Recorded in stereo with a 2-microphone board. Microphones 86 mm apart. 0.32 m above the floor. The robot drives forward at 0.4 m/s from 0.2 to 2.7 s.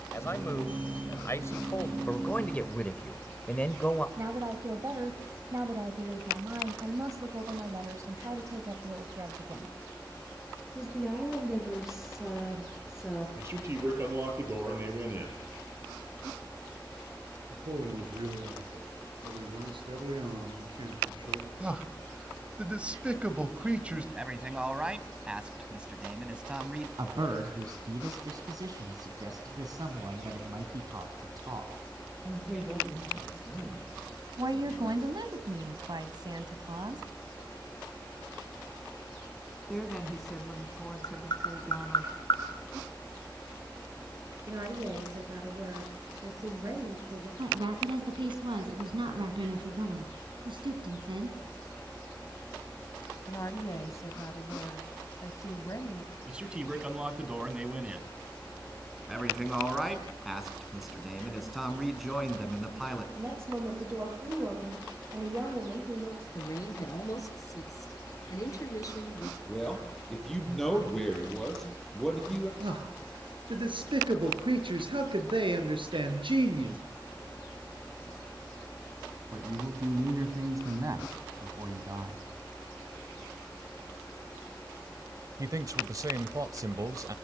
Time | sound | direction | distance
0.1 | a man speaking | 30° left (ahead or behind) | 1.6 m
2.1 | a man speaking | 15° left (ahead or behind) | 1.2 m
4.2 | a woman speaking | 40° right (ahead or behind) | 2.0 m
10.8 | a woman speaking | 5° right (ahead or behind) | 5.5 m
13.4 | a man speaking | 30° right (ahead or behind) | 8 m
17.5 | a man speaking | 70° right (ahead or behind) | 6.5 m
21.6 | a man speaking | 15° right (ahead or behind) | 1.6 m
24.1 | a man speaking | 10° right (ahead or behind) | 1.8 m
27.0 | a man speaking | 45° right (ahead or behind) | 2.5 m
32.2 | a man speaking | 10° right (ahead or behind) | 7 m
34.4 | a woman speaking | 55° right (ahead or behind) | 2.5 m
39.7 | a woman speaking | centre (ahead or behind) | 2.5 m
41.0 | tapping | 55° left (ahead or behind) | 4 m
44.5 | a woman speaking | 45° right (ahead or behind) | 5.5 m
47.4 | a woman speaking | 70° right (ahead or behind) | 3 m
53.3 | a woman speaking | 35° left (ahead or behind) | 2.5 m
56.3 | a man speaking | 15° right (ahead or behind) | 3 m
59.1 | a man speaking | centre (ahead or behind) | 3.5 m
63.1 | a woman speaking | 30° right (ahead or behind) | 9 m
66.3 | a woman speaking | 40° left (ahead or behind) | 6 m
69.5 | a man speaking | centre (ahead or behind) | 6.5 m
72.6 | a man speaking | 75° right (ahead or behind) | 4.5 m
79.3 | a man speaking | 40° right (ahead or behind) | 3 m
85.4 | a man speaking | 45° right (ahead or behind) | 1.1 m